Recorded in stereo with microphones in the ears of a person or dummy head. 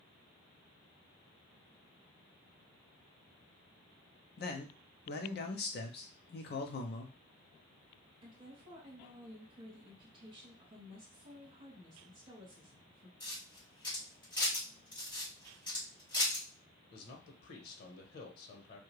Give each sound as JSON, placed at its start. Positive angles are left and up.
{"t": 4.4, "sound": "a man speaking", "side_deg": 50, "distance_m": 0.6}
{"t": 8.2, "sound": "a woman speaking", "side_deg": -25, "distance_m": 1.4}
{"t": 13.2, "sound": "a camera shutter", "side_deg": 20, "distance_m": 1.8}
{"t": 16.9, "sound": "a man speaking", "side_deg": 55, "distance_m": 0.9}